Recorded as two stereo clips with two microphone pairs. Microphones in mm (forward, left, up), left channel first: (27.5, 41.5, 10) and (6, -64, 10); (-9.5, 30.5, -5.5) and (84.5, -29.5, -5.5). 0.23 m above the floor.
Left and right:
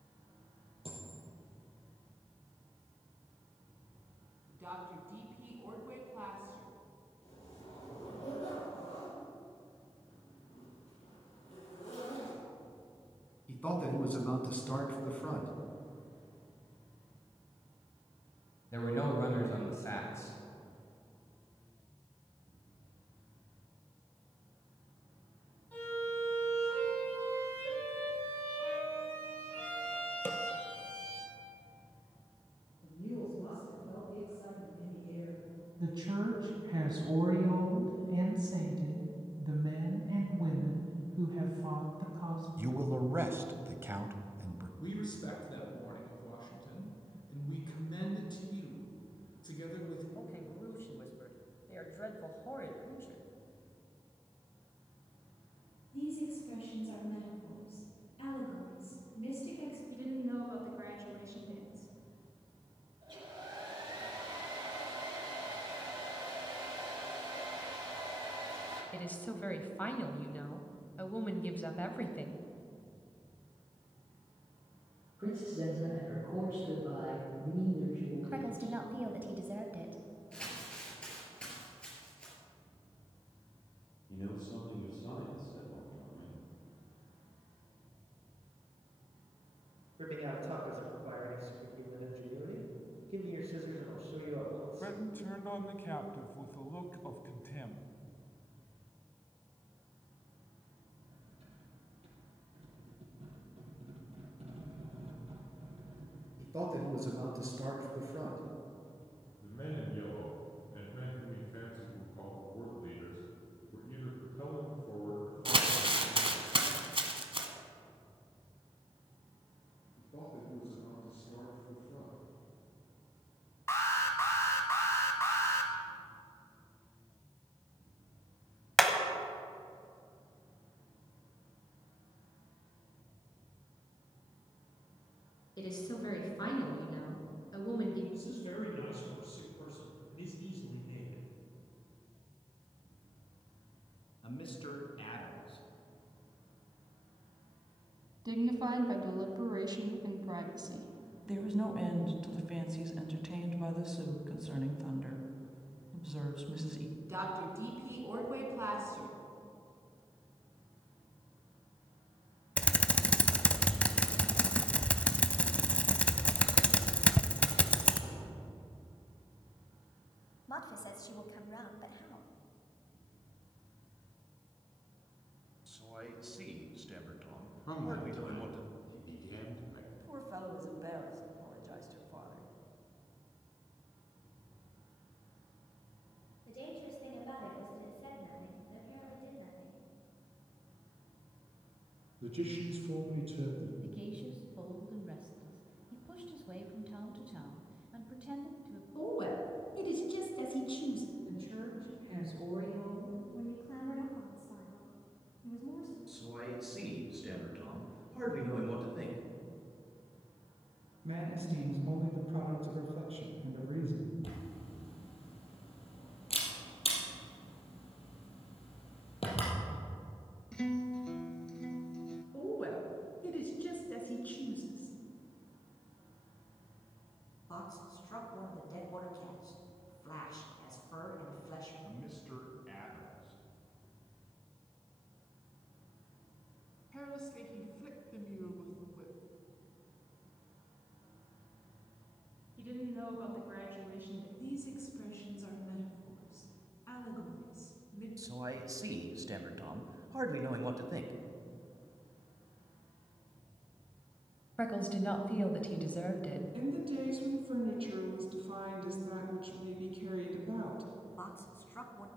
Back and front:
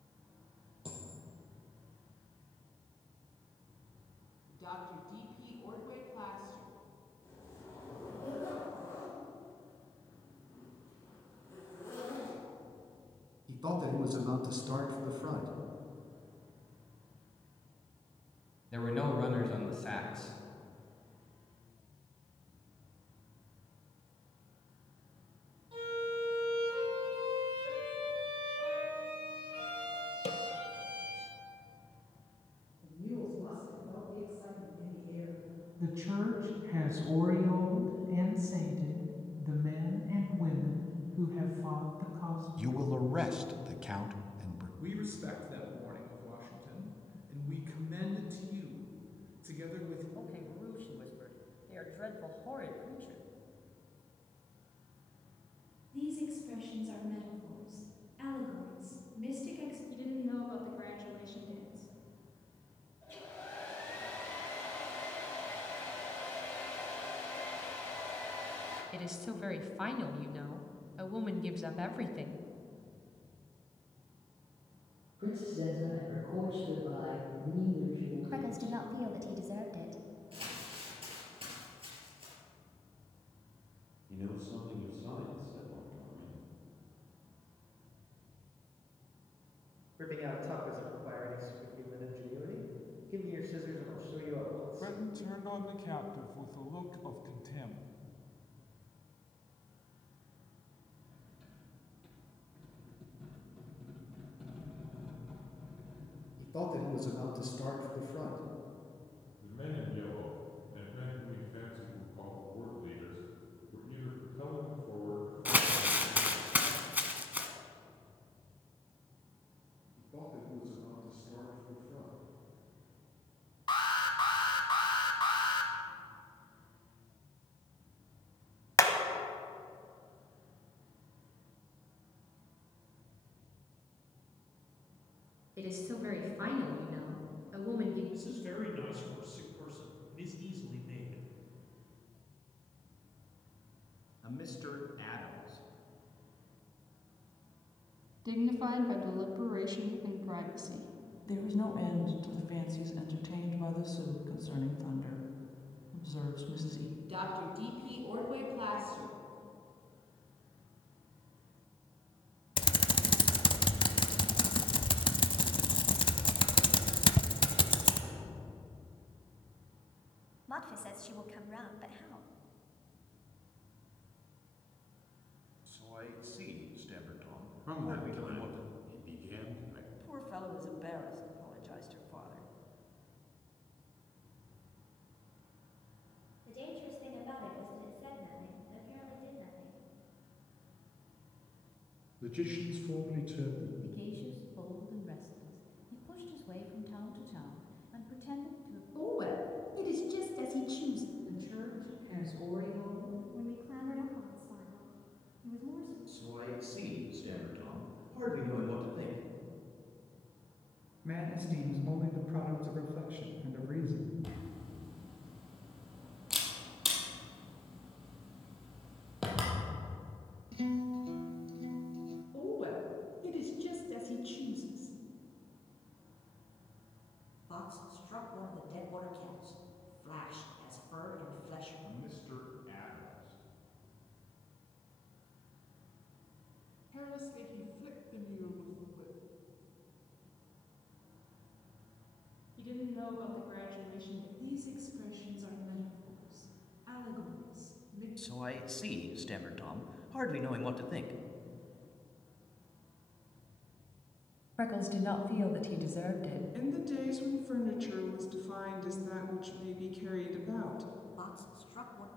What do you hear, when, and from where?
0.8 s a dropped coin: 70° right, 4 m
4.5 s a woman speaking: 170° right, 2.5 m
7.2 s a zipper: 80° left, 6 m
13.5 s a man speaking: 5° left, 2.5 m
18.7 s a man speaking: 65° left, 1.7 m
25.7 s a violin: 5° left, 4.5 m
30.2 s a snare drum: 150° left, 1.3 m
32.8 s a woman speaking: 95° left, 5 m
35.8 s a woman speaking: 80° right, 1.4 m
42.6 s a man speaking: 105° right, 1.1 m
44.8 s a man speaking: 35° left, 3.5 m
50.1 s a man speaking: 95° left, 1.2 m
55.9 s a woman speaking: 55° left, 5 m
59.9 s a woman speaking: 160° right, 3 m
63.0 s a hair dryer: 145° right, 5 m
68.9 s a woman speaking: 40° left, 1.0 m
75.2 s a man speaking: 40° right, 4.5 m
78.3 s a woman speaking: 45° right, 1.4 m
80.3 s crumpling: straight ahead, 5 m
84.1 s a man speaking: 30° left, 5.5 m
90.0 s a man speaking: 95° right, 4.5 m
94.8 s a man speaking: 135° left, 1.1 m
101.0 s cutlery clinking: 120° right, 4 m
106.4 s a man speaking: 160° right, 3.5 m
109.4 s a man speaking: 125° left, 3 m
115.5 s crumpling: 105° right, 1.5 m
120.0 s a man speaking: 65° left, 3 m
123.7 s an alarm: 130° left, 1.5 m
128.8 s hammering: 165° left, 1.4 m
135.6 s a woman speaking: 30° left, 3.5 m
138.1 s a man speaking: 55° left, 5.5 m
144.2 s a man speaking: 95° left, 2 m
148.2 s a woman speaking: 65° right, 1.5 m
151.3 s a woman speaking: 175° left, 1.8 m
157.0 s a woman speaking: 40° right, 3 m
162.6 s typing on a keyboard: 150° left, 0.5 m
170.5 s a woman speaking: 65° left, 1.2 m
175.7 s a man speaking: 20° right, 1.6 m
177.7 s a man speaking: 35° left, 2 m
179.9 s a woman speaking: 130° right, 1.7 m
186.5 s a woman speaking: 115° left, 5 m
192.2 s a man speaking: 110° right, 3 m
193.8 s a woman speaking: 170° right, 1.1 m
198.9 s a woman speaking: 100° left, 2 m
201.2 s a woman speaking: 75° right, 5 m
203.3 s a woman speaking: 30° left, 1.5 m
206.1 s a man speaking: 15° right, 5 m
211.0 s a man speaking: 105° right, 3.5 m
214.2 s a camera shutter: 55° left, 3 m
220.5 s a guitar: 5° right, 1.2 m
222.3 s a woman speaking: 150° left, 3 m
227.5 s a woman speaking: 125° left, 3 m
231.8 s a man speaking: 170° left, 1.6 m
236.9 s a woman speaking: 160° left, 2.5 m
242.6 s a woman speaking: 170° right, 3.5 m
244.4 s a woman speaking: 15° left, 3 m
248.2 s a man speaking: 130° right, 1.1 m
254.6 s a woman speaking: 130° left, 1.3 m
256.5 s a woman speaking: 120° right, 3 m
261.2 s a woman speaking: 145° left, 1.7 m